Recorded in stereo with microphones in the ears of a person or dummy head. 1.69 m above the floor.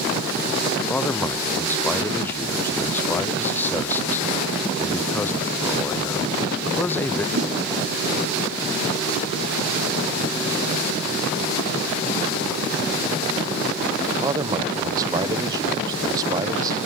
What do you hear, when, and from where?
0.9 s a man speaking: 10° left (ahead or behind), 0.5 m
7.3 s a whoosh: 45° right (ahead or behind), 1.7 m
14.2 s a man speaking: 20° right (ahead or behind), 1.0 m